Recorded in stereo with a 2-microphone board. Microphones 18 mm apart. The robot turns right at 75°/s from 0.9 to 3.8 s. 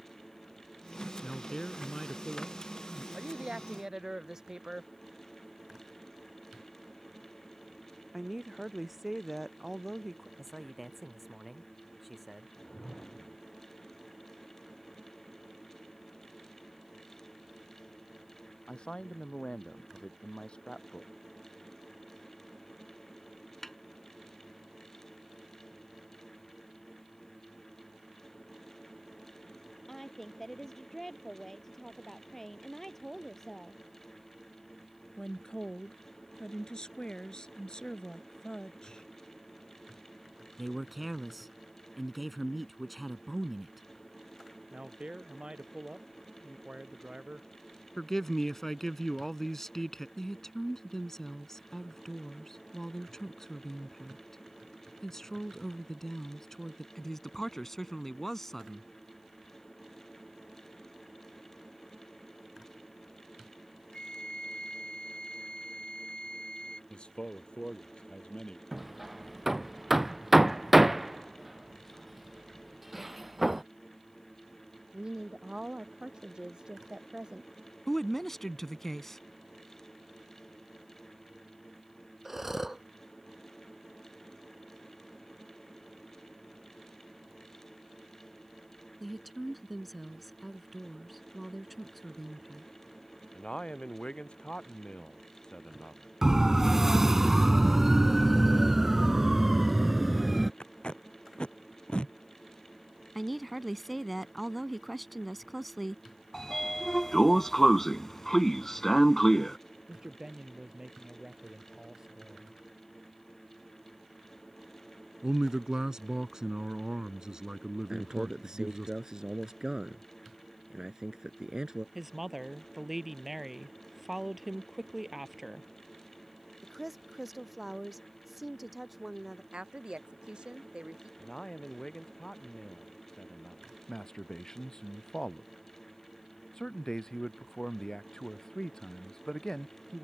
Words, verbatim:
Now where am I to pull up? Are you the acting editor of this paper? I need hardly say that, although he... I saw you dancing this morning, she said. I signed a memorandum of it in my scrapbook. I think that it is a dreadful way to talk about Crane, and I told her so. When cold, cut into squares and serve like fudge. They were careless, and gave her meat which had a bone in it. Now where am I to pull up? Inquired the driver. Forgive me if I give you all these details. They had turned themselves out of doors while their trunks were being packed, and strolled over the downs toward the... And his departure certainly was sudden. It's full of forgers, as many. We need all our cartridges just at present. Who administered to the case? They had turned themselves out of doors while their trunks were being packed. And I am in Wiggins' cotton mill, said another. I need hardly say that, although he questioned us closely. Doors closing. Please stand clear. Mister Benyon was making a record in Paul's room. Only the glass box in our arms is like a living I'm told that the sage grouse is almost gone, and I think that the antelope... His mother, the Lady Mary, followed him quickly after. The crisp crystal flowers seemed to touch one another. After the execution, they repeated. And I am in Wiggins' cotton mill, said another. Masturbation soon followed. Certain days he would perform the act two or three times, but again, he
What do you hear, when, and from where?
1.2 s a man speaking: 80° left; by 3.0 s 145° right
3.1 s a woman speaking: 80° right; by 4.9 s 30° right
8.1 s a woman speaking: 10° right (ahead or behind)
10.4 s a man speaking: 5° right (ahead or behind)
12.6 s a whoosh: 40° left (ahead or behind)
18.7 s a woman speaking: 70° left (ahead or behind)
23.6 s a snare drum: 15° left (ahead or behind)
29.9 s a woman speaking: 15° left (ahead or behind)
35.2 s a woman speaking: 50° left (ahead or behind)
40.6 s a man speaking: 5° left (ahead or behind)
44.7 s a man speaking: 65° right (ahead or behind)
48.0 s a man speaking: 20° left (ahead or behind)
50.2 s a woman speaking: 25° left (ahead or behind)
57.0 s a man speaking: 20° left (ahead or behind)
63.9 s a flute: 60° left (ahead or behind)
66.9 s a man speaking: 60° left (ahead or behind)
68.7 s hammering: 5° right (ahead or behind)
74.9 s a woman speaking: 45° right (ahead or behind)
77.9 s a woman speaking: 20° left (ahead or behind)
82.2 s breathing: 15° right (ahead or behind)
89.0 s a woman speaking: 5° left (ahead or behind)
93.3 s a man speaking: 65° left (ahead or behind)
96.2 s a siren: 25° right (ahead or behind); by 100.5 s 5° right (ahead or behind)
100.6 s tape being pulled: 75° left (ahead or behind)
103.2 s a woman speaking: 5° left (ahead or behind)
106.3 s a sliding door: 25° left (ahead or behind)
109.9 s a man speaking: 30° right (ahead or behind)
115.2 s a man speaking: 40° right (ahead or behind)
117.9 s a man speaking: 45° right (ahead or behind)
122.0 s a woman speaking: 5° right (ahead or behind)
126.6 s a woman speaking: 5° right (ahead or behind)
129.5 s a woman speaking: 65° right (ahead or behind)
131.2 s a man speaking: 35° left (ahead or behind)
133.9 s a man speaking: 35° left (ahead or behind)